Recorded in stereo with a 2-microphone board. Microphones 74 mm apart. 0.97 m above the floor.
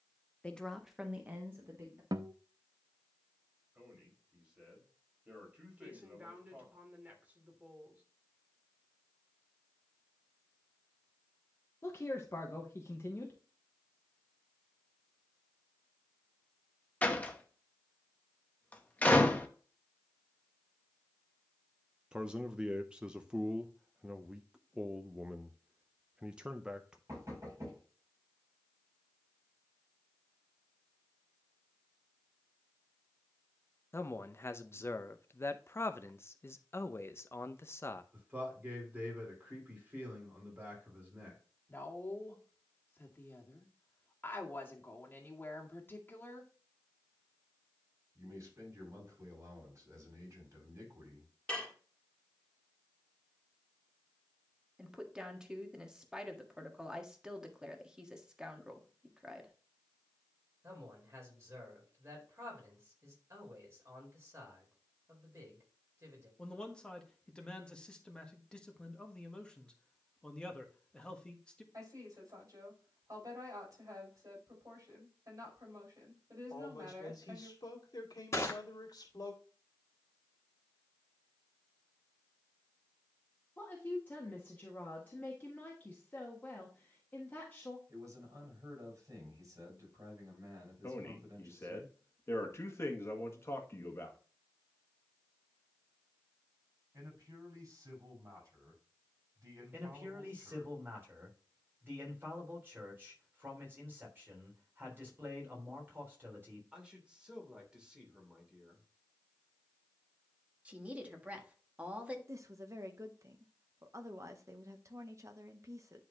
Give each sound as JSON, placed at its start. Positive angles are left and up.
{"t": 0.4, "sound": "a woman speaking", "side_deg": 20, "distance_m": 0.8}
{"t": 2.1, "sound": "a guitar", "side_deg": -55, "distance_m": 0.5}
{"t": 3.8, "sound": "a man speaking", "side_deg": -20, "distance_m": 4.5}
{"t": 5.8, "sound": "a woman speaking", "side_deg": -20, "distance_m": 2.5}
{"t": 11.8, "sound": "a man speaking", "side_deg": 35, "distance_m": 1.1}
{"t": 17.0, "sound": "a door slam", "side_deg": 20, "distance_m": 0.9}
{"t": 22.1, "sound": "a man speaking", "side_deg": -10, "distance_m": 0.5}
{"t": 27.1, "sound": "knocking", "side_deg": -40, "distance_m": 6.0}
{"t": 33.9, "sound": "a man speaking", "side_deg": 35, "distance_m": 0.6}
{"t": 38.1, "sound": "a man speaking", "side_deg": -25, "distance_m": 3.5}
{"t": 41.7, "sound": "a woman speaking", "side_deg": 30, "distance_m": 1.9}
{"t": 48.1, "sound": "a man speaking", "side_deg": -40, "distance_m": 5.5}
{"t": 51.5, "sound": "dishes clattering", "side_deg": 15, "distance_m": 1.7}
{"t": 54.8, "sound": "a woman speaking", "side_deg": -10, "distance_m": 1.4}
{"t": 60.6, "sound": "a man speaking", "side_deg": -35, "distance_m": 4.0}
{"t": 66.4, "sound": "a man speaking", "side_deg": 15, "distance_m": 1.3}
{"t": 71.7, "sound": "a woman speaking", "side_deg": -50, "distance_m": 5.0}
{"t": 76.5, "sound": "a man speaking", "side_deg": 60, "distance_m": 2.0}
{"t": 78.3, "sound": "crushing", "side_deg": 40, "distance_m": 1.5}
{"t": 83.6, "sound": "a woman speaking", "side_deg": 25, "distance_m": 1.5}
{"t": 87.9, "sound": "a man speaking", "side_deg": -45, "distance_m": 5.5}
{"t": 90.8, "sound": "a man speaking", "side_deg": 35, "distance_m": 1.7}
{"t": 96.9, "sound": "a man speaking", "side_deg": -50, "distance_m": 5.5}
{"t": 99.7, "sound": "a man speaking", "side_deg": -30, "distance_m": 3.5}
{"t": 106.7, "sound": "a man speaking", "side_deg": -15, "distance_m": 2.5}
{"t": 110.7, "sound": "a woman speaking", "side_deg": -20, "distance_m": 1.6}
{"t": 112.3, "sound": "a woman speaking", "side_deg": -40, "distance_m": 0.7}